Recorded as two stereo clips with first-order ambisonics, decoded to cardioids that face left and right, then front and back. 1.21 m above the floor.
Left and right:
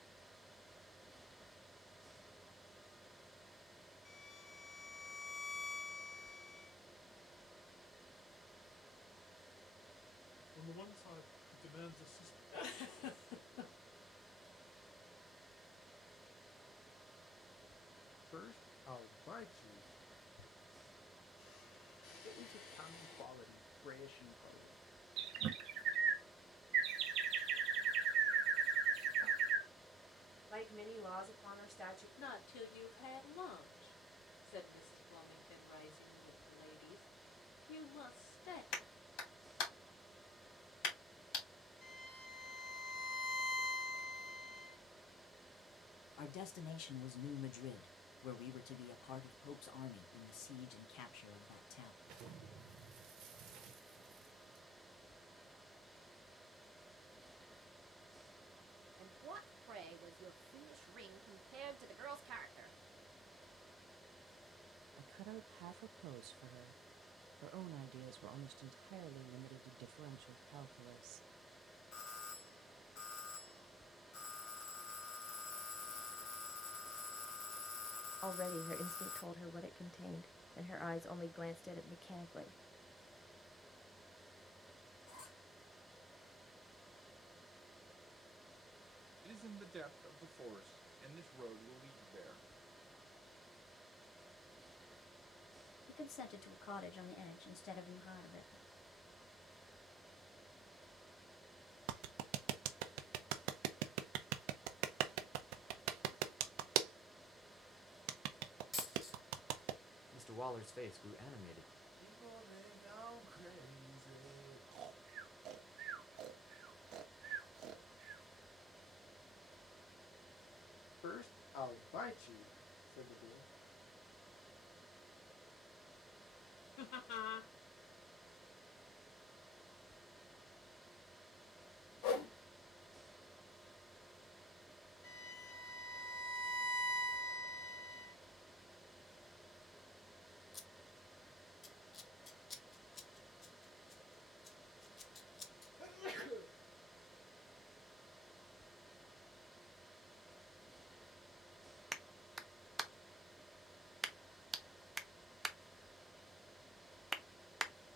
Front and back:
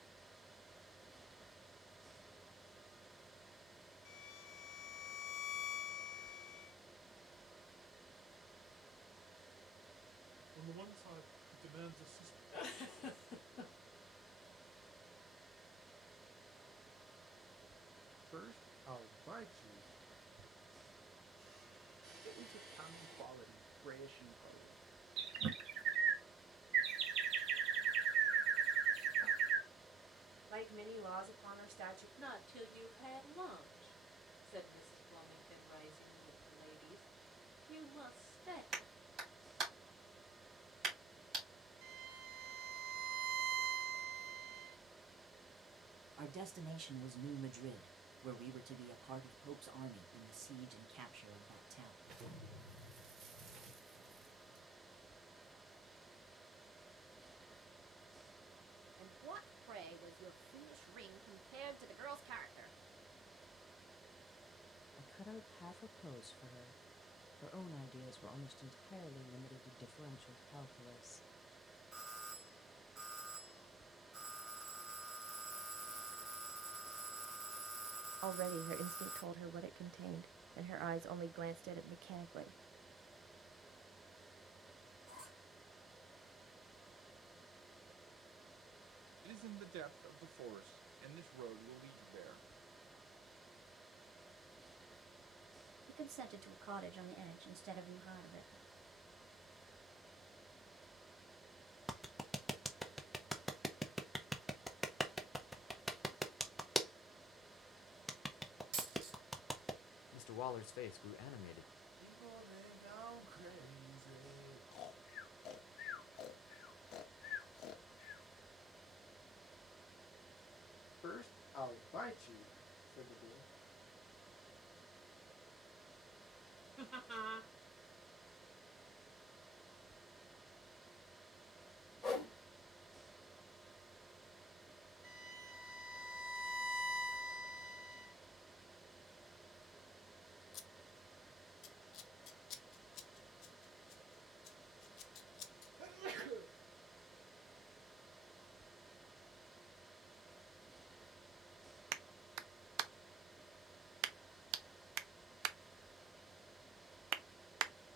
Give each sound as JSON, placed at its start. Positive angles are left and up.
{"t": 4.0, "sound": "a violin", "azimuth_deg": 20, "distance_m": 0.8}
{"t": 10.6, "sound": "a man speaking", "azimuth_deg": 140, "distance_m": 1.6}
{"t": 12.5, "sound": "a giggle", "azimuth_deg": 60, "distance_m": 1.9}
{"t": 18.3, "sound": "a man speaking", "azimuth_deg": 130, "distance_m": 0.5}
{"t": 20.4, "sound": "a squeak", "azimuth_deg": 110, "distance_m": 3.0}
{"t": 22.2, "sound": "a man speaking", "azimuth_deg": 135, "distance_m": 1.3}
{"t": 25.2, "sound": "a bird", "azimuth_deg": -135, "distance_m": 0.8}
{"t": 30.5, "sound": "a woman speaking", "azimuth_deg": -175, "distance_m": 2.5}
{"t": 32.2, "sound": "a woman speaking", "azimuth_deg": 110, "distance_m": 2.5}
{"t": 38.7, "sound": "a clap", "azimuth_deg": 120, "distance_m": 3.0}
{"t": 41.8, "sound": "a violin", "azimuth_deg": 160, "distance_m": 1.8}
{"t": 46.2, "sound": "a man speaking", "azimuth_deg": 125, "distance_m": 1.4}
{"t": 52.0, "sound": "an explosion", "azimuth_deg": -125, "distance_m": 1.2}
{"t": 59.0, "sound": "a woman speaking", "azimuth_deg": -140, "distance_m": 1.1}
{"t": 65.0, "sound": "a woman speaking", "azimuth_deg": -80, "distance_m": 0.5}
{"t": 71.9, "sound": "a doorbell", "azimuth_deg": 110, "distance_m": 3.0}
{"t": 78.2, "sound": "a woman speaking", "azimuth_deg": 175, "distance_m": 0.5}
{"t": 85.1, "sound": "a squeak", "azimuth_deg": 115, "distance_m": 2.5}
{"t": 89.2, "sound": "a man speaking", "azimuth_deg": -165, "distance_m": 0.8}
{"t": 95.9, "sound": "a woman speaking", "azimuth_deg": 140, "distance_m": 1.3}
{"t": 101.9, "sound": "a clap", "azimuth_deg": -90, "distance_m": 0.7}
{"t": 108.7, "sound": "a dropped coin", "azimuth_deg": 180, "distance_m": 2.5}
{"t": 110.1, "sound": "a man speaking", "azimuth_deg": 5, "distance_m": 0.8}
{"t": 112.0, "sound": "singing", "azimuth_deg": -170, "distance_m": 1.9}
{"t": 114.7, "sound": "snoring", "azimuth_deg": -45, "distance_m": 0.7}
{"t": 121.0, "sound": "a man speaking", "azimuth_deg": 65, "distance_m": 1.8}
{"t": 126.8, "sound": "laughter", "azimuth_deg": 100, "distance_m": 1.3}
{"t": 132.0, "sound": "a whoosh", "azimuth_deg": 80, "distance_m": 1.7}
{"t": 135.0, "sound": "a violin", "azimuth_deg": 100, "distance_m": 2.5}
{"t": 140.5, "sound": "scissors", "azimuth_deg": 25, "distance_m": 0.7}
{"t": 145.8, "sound": "a sneeze", "azimuth_deg": 170, "distance_m": 1.6}
{"t": 151.9, "sound": "a clap", "azimuth_deg": -170, "distance_m": 0.5}